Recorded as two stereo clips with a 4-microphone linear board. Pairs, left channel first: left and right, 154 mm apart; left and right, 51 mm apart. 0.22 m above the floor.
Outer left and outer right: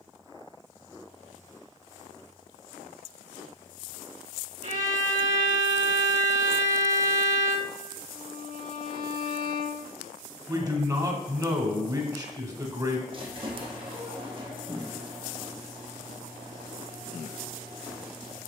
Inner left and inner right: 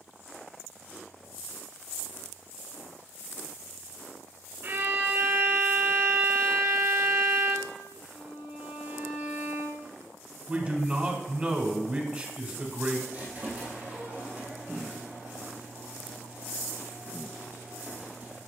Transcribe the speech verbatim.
We do not know which is the great.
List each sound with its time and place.
4.6 s a violin: 55° right (ahead or behind), 0.8 m
8.1 s a violin: 30° right (ahead or behind), 1.2 m
10.5 s a man speaking: 25° right (ahead or behind), 1.0 m
13.1 s a squeak: 35° right (ahead or behind), 2.5 m